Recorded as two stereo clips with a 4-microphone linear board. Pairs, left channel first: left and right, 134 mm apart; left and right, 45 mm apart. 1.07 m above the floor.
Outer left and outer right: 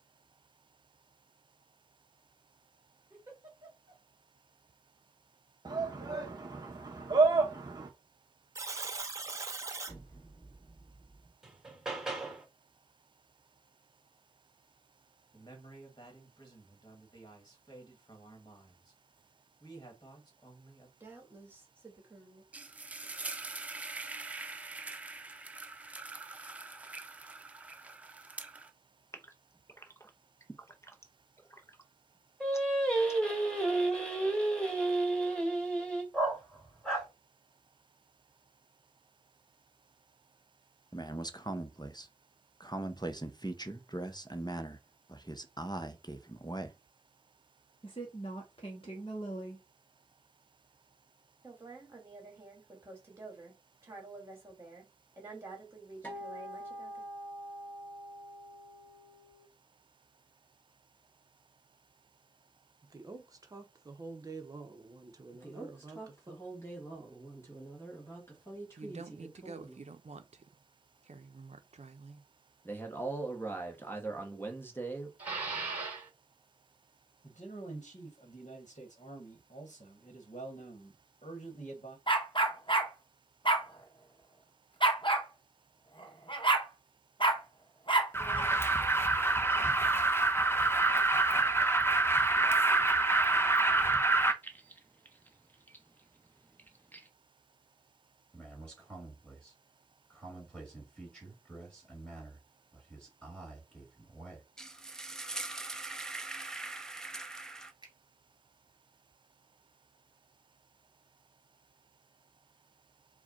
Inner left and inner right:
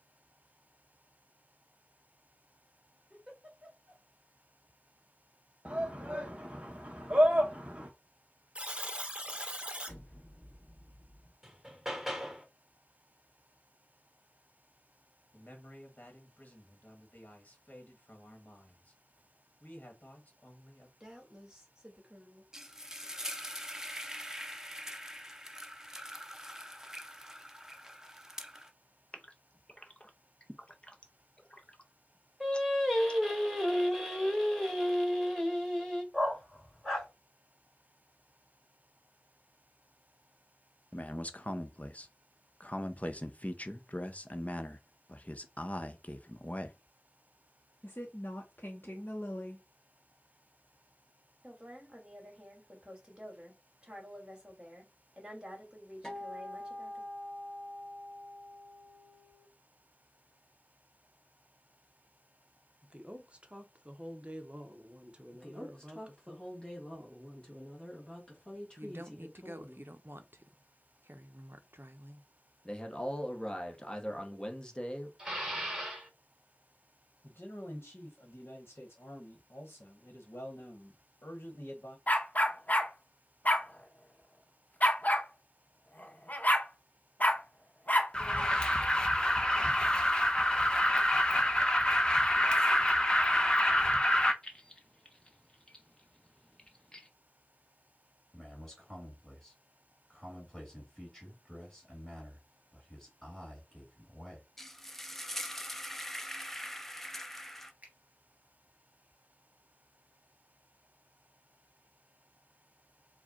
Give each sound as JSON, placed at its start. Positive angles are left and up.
{"t": 3.1, "sound": "a giggle", "side_deg": -20, "distance_m": 2.5}
{"t": 5.7, "sound": "a shout", "side_deg": -30, "distance_m": 0.8}
{"t": 8.6, "sound": "a buzzer", "side_deg": -20, "distance_m": 0.7}
{"t": 9.9, "sound": "an explosion", "side_deg": 35, "distance_m": 1.5}
{"t": 11.4, "sound": "hammering", "side_deg": -5, "distance_m": 1.1}
{"t": 15.3, "sound": "a man speaking", "side_deg": 30, "distance_m": 1.4}
{"t": 21.0, "sound": "a woman speaking", "side_deg": -15, "distance_m": 1.7}
{"t": 22.5, "sound": "frying", "side_deg": -10, "distance_m": 0.6}
{"t": 29.1, "sound": "a gasp", "side_deg": 20, "distance_m": 0.7}
{"t": 32.4, "sound": "singing", "side_deg": 10, "distance_m": 1.9}
{"t": 36.1, "sound": "a dog barking", "side_deg": 5, "distance_m": 1.8}
{"t": 40.9, "sound": "a man speaking", "side_deg": 30, "distance_m": 0.6}
{"t": 47.8, "sound": "a woman speaking", "side_deg": 40, "distance_m": 0.9}
{"t": 51.4, "sound": "a woman speaking", "side_deg": -20, "distance_m": 2.5}
{"t": 56.0, "sound": "a guitar", "side_deg": 10, "distance_m": 1.8}
{"t": 62.8, "sound": "a woman speaking", "side_deg": -25, "distance_m": 0.8}
{"t": 65.3, "sound": "a woman speaking", "side_deg": 20, "distance_m": 1.8}
{"t": 68.8, "sound": "a woman speaking", "side_deg": -55, "distance_m": 0.6}
{"t": 72.7, "sound": "a man speaking", "side_deg": 15, "distance_m": 1.0}
{"t": 75.2, "sound": "dishes clattering", "side_deg": -10, "distance_m": 2.5}
{"t": 77.2, "sound": "a man speaking", "side_deg": 55, "distance_m": 1.2}
{"t": 82.1, "sound": "a dog barking", "side_deg": 40, "distance_m": 0.7}
{"t": 88.1, "sound": "an alarm", "side_deg": 15, "distance_m": 0.6}
{"t": 94.4, "sound": "keys jangling", "side_deg": 15, "distance_m": 0.7}
{"t": 98.3, "sound": "a man speaking", "side_deg": 10, "distance_m": 2.5}
{"t": 104.6, "sound": "frying", "side_deg": 5, "distance_m": 0.5}
{"t": 107.8, "sound": "a finger snap", "side_deg": -35, "distance_m": 2.5}